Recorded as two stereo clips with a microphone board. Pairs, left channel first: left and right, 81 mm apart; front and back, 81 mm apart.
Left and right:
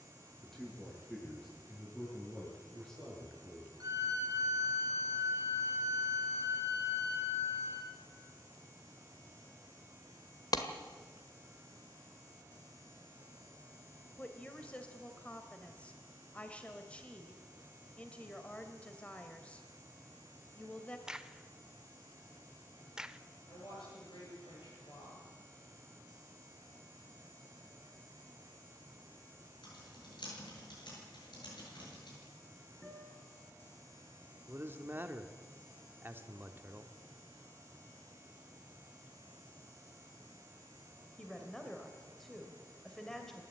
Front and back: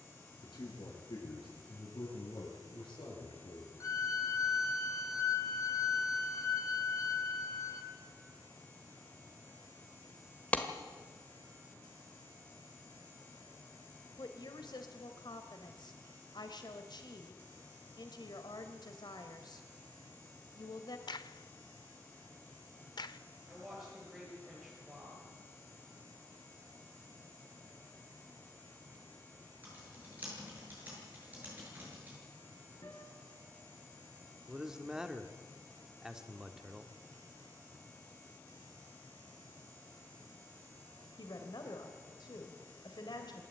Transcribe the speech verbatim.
The two black figures in the broken light were silent at first. Put irresistible confidence I shall achieve into your ardent desires. You will then... I watched the great French fog. What is the matter? Asked the mud turtle. He read another article, too. A financial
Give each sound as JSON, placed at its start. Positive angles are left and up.
{"t": 0.4, "sound": "a man speaking", "azimuth_deg": 5, "distance_m": 10.0}
{"t": 3.8, "sound": "a violin", "azimuth_deg": -50, "distance_m": 3.0}
{"t": 10.5, "sound": "a clap", "azimuth_deg": 65, "distance_m": 1.7}
{"t": 14.2, "sound": "a woman speaking", "azimuth_deg": 15, "distance_m": 1.9}
{"t": 21.1, "sound": "a crack", "azimuth_deg": -10, "distance_m": 0.6}
{"t": 23.5, "sound": "a woman speaking", "azimuth_deg": 90, "distance_m": 9.5}
{"t": 29.6, "sound": "typing on a keyboard", "azimuth_deg": 110, "distance_m": 8.0}
{"t": 32.8, "sound": "a guitar", "azimuth_deg": 20, "distance_m": 5.5}
{"t": 34.5, "sound": "a man speaking", "azimuth_deg": -105, "distance_m": 1.3}
{"t": 41.2, "sound": "a woman speaking", "azimuth_deg": 5, "distance_m": 2.5}